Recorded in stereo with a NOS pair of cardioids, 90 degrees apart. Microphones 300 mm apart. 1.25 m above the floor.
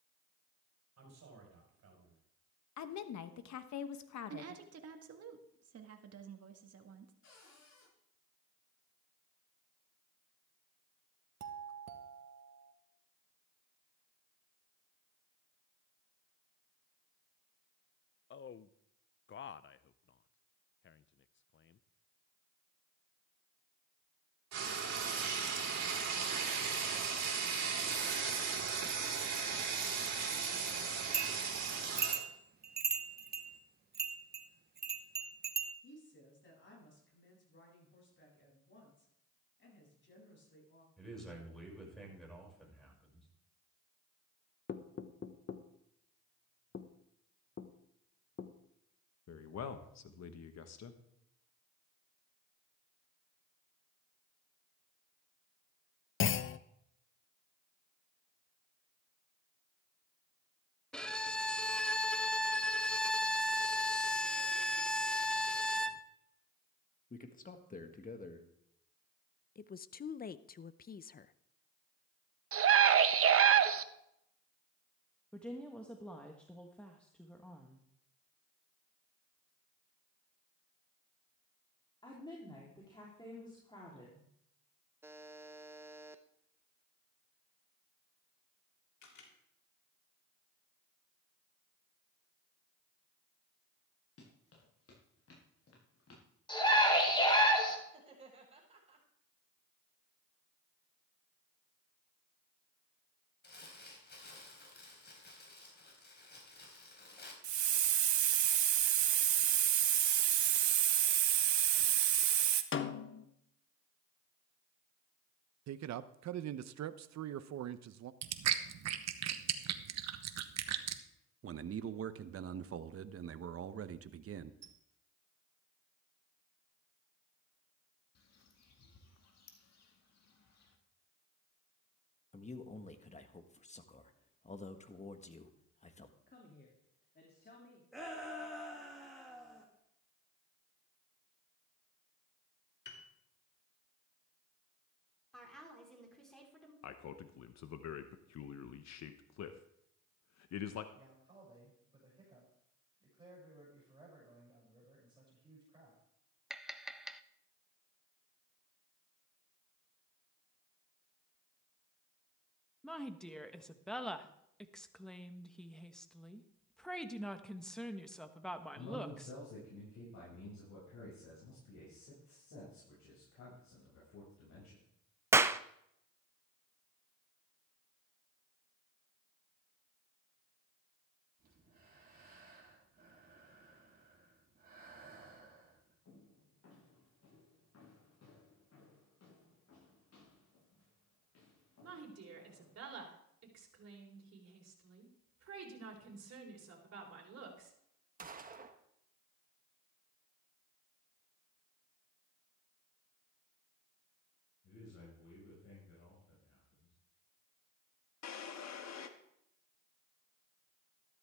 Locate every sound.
1.0 s a man speaking: 55° right, 5 m
2.8 s a woman speaking: 65° left, 1.2 m
4.3 s a woman speaking: 55° right, 1.9 m
7.2 s a cupboard door: 65° left, 8 m
11.4 s a doorbell: 65° right, 1.4 m
18.3 s a man speaking: 40° left, 0.6 m
24.5 s frying: 55° right, 4 m
31.1 s a bell: 35° right, 1.0 m
35.8 s a woman speaking: 40° left, 8 m
41.0 s a man speaking: straight ahead, 6.5 m
44.7 s knocking: 35° left, 1.0 m
49.3 s a man speaking: 60° left, 1.5 m
56.2 s a clunk: 45° left, 0.6 m
60.9 s a violin: 5° left, 0.8 m
67.1 s a man speaking: 25° left, 1.8 m
69.5 s a woman speaking: 30° left, 0.6 m
72.5 s a scream: 45° right, 1.1 m
75.3 s a woman speaking: 5° left, 1.4 m
82.0 s a woman speaking: 15° left, 3.5 m
85.0 s a buzzer: 10° right, 0.8 m
89.0 s a camera shutter: 65° left, 3.5 m
94.2 s running footsteps: 50° left, 7 m
96.5 s a scream: 15° left, 5 m
97.9 s laughter: 20° right, 7 m
103.4 s crumpling: 35° left, 4.5 m
107.4 s a hiss: 70° right, 1.0 m
112.7 s a snare drum: 40° left, 1.0 m
115.7 s a man speaking: 65° right, 0.8 m
118.2 s chewing: 60° right, 1.1 m
121.4 s a man speaking: 50° right, 0.9 m
124.6 s a squeak: 55° right, 1.4 m
128.2 s a bird: 60° left, 2 m
132.3 s a man speaking: 25° left, 1.5 m
136.3 s a woman speaking: 30° left, 3 m
137.9 s a shout: straight ahead, 2.5 m
142.8 s a piano: 35° left, 2.5 m
145.3 s a woman speaking: straight ahead, 4.5 m
146.8 s a man speaking: 60° left, 0.9 m
150.9 s a man speaking: 15° right, 7 m
156.5 s tapping: straight ahead, 0.7 m
162.8 s a woman speaking: straight ahead, 1.3 m
168.8 s a man speaking: 70° left, 6.5 m
175.3 s a clap: 10° right, 0.6 m
181.4 s breathing: 30° right, 6.5 m
186.1 s footsteps: 55° left, 9 m
191.8 s a woman speaking: 55° right, 4 m
198.2 s a gunshot: 30° right, 1.1 m
204.6 s a man speaking: 65° left, 5.5 m
208.2 s a drawer: 65° left, 1.3 m